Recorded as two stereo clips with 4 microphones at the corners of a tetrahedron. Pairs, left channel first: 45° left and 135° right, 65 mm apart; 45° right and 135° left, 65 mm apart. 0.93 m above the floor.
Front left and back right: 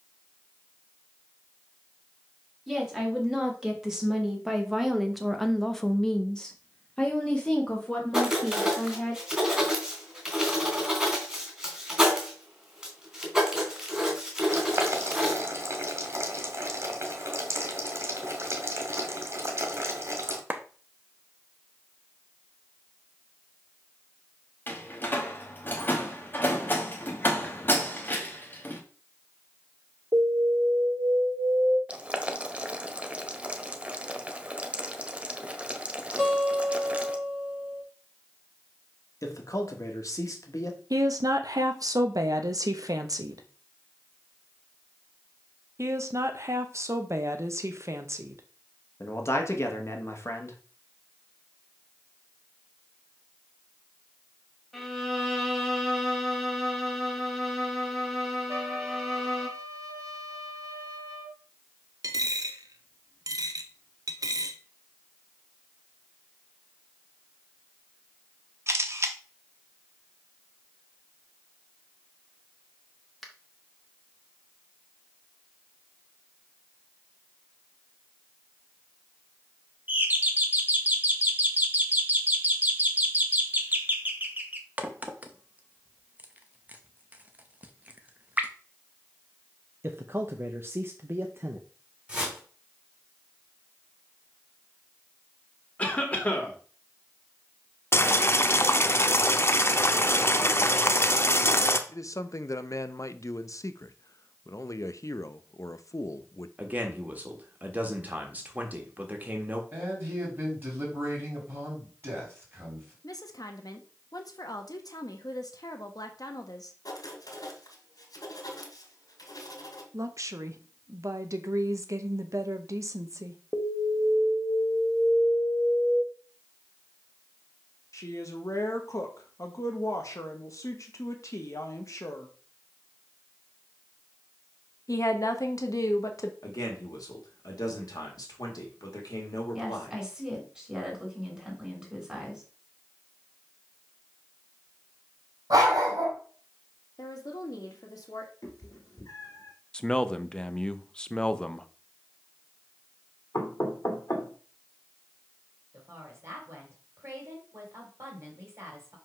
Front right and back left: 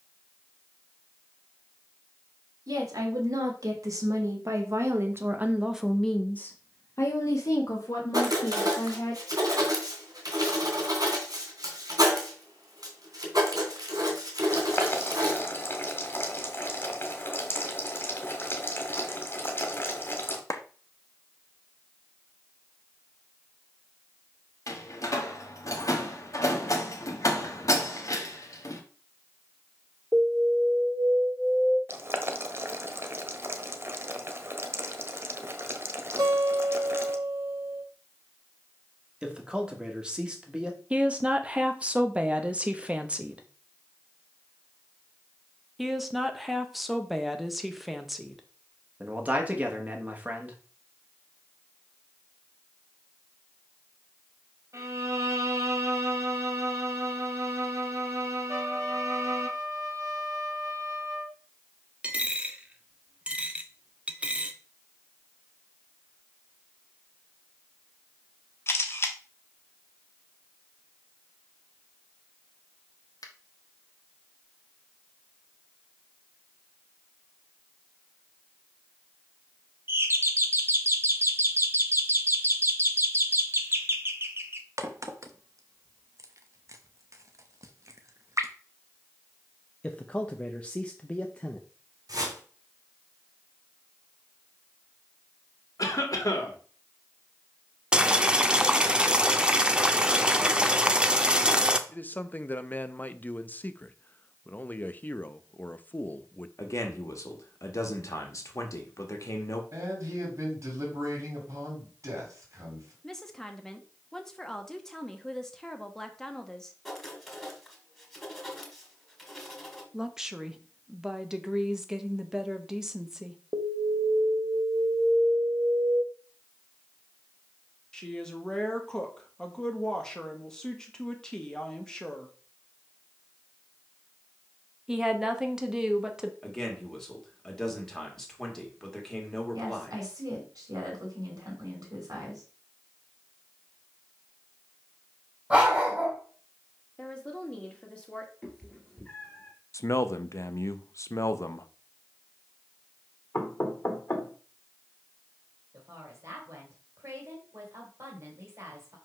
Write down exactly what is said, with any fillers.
Yet I would not get this money by violent or unlawful means. I only think of what might be if I had. If the cultivator ceased to be a... He is not half so bad as he fancied. He is not half so bad as he fancied. Then we'll die together, Ned, my friend. If the cultivator ceased to be a tenant. It is something that a man might do in secret, but only a hero or a fool would... Again he whistled, a dozen times, twenty, but there came no... And he had been deliberating upon death, conf... Missus Condiment, once for all, do tell me who this terrible Black Donald is. Luxury, by degrees getting the better of decency. She is a rare cook, a good washer, and will suit you to a T, I am sure. He had nothing to do but to... Again he whistled, a dozen times, twenty, but there came no reply. Yes, I see it, she added, looking intently into his eyes. There is little need for this work... Smell them, damn you. Smell them. So far as that went, Craven was abundantly satisfied.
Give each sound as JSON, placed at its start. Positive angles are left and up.
{"t": 2.7, "sound": "a woman speaking", "azimuth_deg": 145, "distance_m": 2.0}
{"t": 8.1, "sound": "writing", "azimuth_deg": 145, "distance_m": 3.0}
{"t": 14.5, "sound": "boiling", "azimuth_deg": -95, "distance_m": 1.5}
{"t": 20.5, "sound": "a clap", "azimuth_deg": -75, "distance_m": 0.8}
{"t": 24.7, "sound": "a door slam", "azimuth_deg": -15, "distance_m": 1.2}
{"t": 30.1, "sound": "an alarm", "azimuth_deg": -160, "distance_m": 2.5}
{"t": 31.9, "sound": "boiling", "azimuth_deg": 165, "distance_m": 0.8}
{"t": 36.2, "sound": "a guitar", "azimuth_deg": 150, "distance_m": 2.5}
{"t": 39.2, "sound": "a man speaking", "azimuth_deg": 65, "distance_m": 1.5}
{"t": 40.9, "sound": "a woman speaking", "azimuth_deg": -155, "distance_m": 0.7}
{"t": 45.8, "sound": "a woman speaking", "azimuth_deg": -135, "distance_m": 0.9}
{"t": 49.0, "sound": "a man speaking", "azimuth_deg": 75, "distance_m": 1.3}
{"t": 54.7, "sound": "a violin", "azimuth_deg": 130, "distance_m": 1.2}
{"t": 58.5, "sound": "a trumpet", "azimuth_deg": 180, "distance_m": 2.5}
{"t": 62.0, "sound": "a dropped coin", "azimuth_deg": -155, "distance_m": 0.7}
{"t": 68.7, "sound": "a camera shutter", "azimuth_deg": -90, "distance_m": 0.9}
{"t": 73.2, "sound": "a finger snap", "azimuth_deg": -45, "distance_m": 1.4}
{"t": 79.9, "sound": "a doorbell", "azimuth_deg": 170, "distance_m": 1.0}
{"t": 84.8, "sound": "a crack", "azimuth_deg": 160, "distance_m": 0.9}
{"t": 89.8, "sound": "a man speaking", "azimuth_deg": -105, "distance_m": 0.6}
{"t": 92.1, "sound": "a whoosh", "azimuth_deg": 150, "distance_m": 3.0}
{"t": 95.8, "sound": "a cough", "azimuth_deg": -25, "distance_m": 2.0}
{"t": 97.9, "sound": "boiling", "azimuth_deg": 65, "distance_m": 0.6}
{"t": 101.9, "sound": "a man speaking", "azimuth_deg": 15, "distance_m": 0.5}
{"t": 106.6, "sound": "a man speaking", "azimuth_deg": -75, "distance_m": 1.5}
{"t": 109.7, "sound": "a man speaking", "azimuth_deg": 170, "distance_m": 3.0}
{"t": 113.0, "sound": "a woman speaking", "azimuth_deg": 40, "distance_m": 1.1}
{"t": 116.8, "sound": "writing", "azimuth_deg": 45, "distance_m": 2.0}
{"t": 119.9, "sound": "a woman speaking", "azimuth_deg": -145, "distance_m": 0.8}
{"t": 123.5, "sound": "an alarm", "azimuth_deg": 115, "distance_m": 0.8}
{"t": 127.9, "sound": "a woman speaking", "azimuth_deg": 35, "distance_m": 1.4}
{"t": 134.9, "sound": "a woman speaking", "azimuth_deg": 60, "distance_m": 1.1}
{"t": 136.4, "sound": "a man speaking", "azimuth_deg": 40, "distance_m": 2.0}
{"t": 139.5, "sound": "a woman speaking", "azimuth_deg": 145, "distance_m": 3.0}
{"t": 145.5, "sound": "a dog barking", "azimuth_deg": -155, "distance_m": 3.0}
{"t": 147.0, "sound": "a woman speaking", "azimuth_deg": 30, "distance_m": 1.9}
{"t": 148.4, "sound": "a cat meowing", "azimuth_deg": 30, "distance_m": 2.0}
{"t": 149.7, "sound": "a man speaking", "azimuth_deg": -30, "distance_m": 0.6}
{"t": 153.3, "sound": "knocking", "azimuth_deg": 10, "distance_m": 2.0}
{"t": 155.7, "sound": "a woman speaking", "azimuth_deg": 180, "distance_m": 2.5}